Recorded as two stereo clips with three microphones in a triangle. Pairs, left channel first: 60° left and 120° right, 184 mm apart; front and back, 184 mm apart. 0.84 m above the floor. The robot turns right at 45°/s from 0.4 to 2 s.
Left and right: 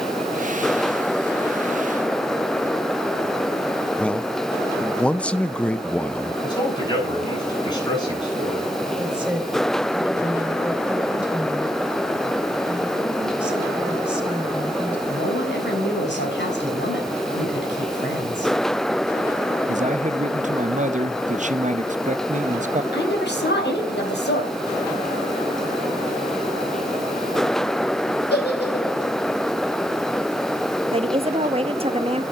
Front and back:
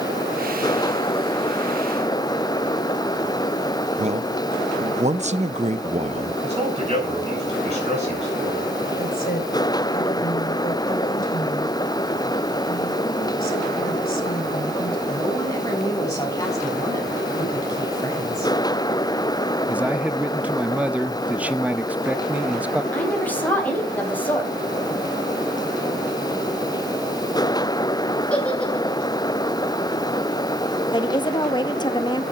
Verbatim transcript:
Well, once in a great while... It's all together, it's distressing. That's it. Who never knew it was sarcastic, but we could keep friends. As I had written to my mother that she might expect me in Scotland. I never saw anything of the sort. Lady Isabel waited till the man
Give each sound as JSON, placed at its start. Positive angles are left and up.
{"t": 4.0, "sound": "a man speaking", "azimuth_deg": 145, "distance_m": 0.6}
{"t": 6.4, "sound": "a man speaking", "azimuth_deg": 125, "distance_m": 10.0}
{"t": 9.0, "sound": "a woman speaking", "azimuth_deg": -35, "distance_m": 3.5}
{"t": 15.1, "sound": "a woman speaking", "azimuth_deg": 75, "distance_m": 6.5}
{"t": 19.7, "sound": "a man speaking", "azimuth_deg": -100, "distance_m": 0.6}
{"t": 22.9, "sound": "a woman speaking", "azimuth_deg": 80, "distance_m": 4.0}
{"t": 28.3, "sound": "a giggle", "azimuth_deg": 85, "distance_m": 4.0}
{"t": 30.9, "sound": "a woman speaking", "azimuth_deg": -65, "distance_m": 0.8}